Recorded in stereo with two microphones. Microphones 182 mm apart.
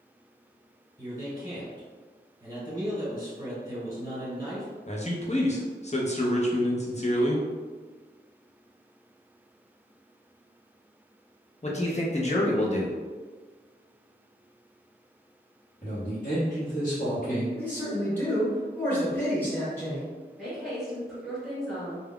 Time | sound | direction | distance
1.0 | a man speaking | 20° right (ahead or behind) | 1.9 m
4.9 | a man speaking | 40° left (ahead or behind) | 0.6 m
11.6 | a man speaking | 40° left (ahead or behind) | 0.6 m
15.8 | a man speaking | 45° left (ahead or behind) | 0.8 m
17.6 | a man speaking | 10° left (ahead or behind) | 1.5 m
20.4 | a woman speaking | centre (ahead or behind) | 1.4 m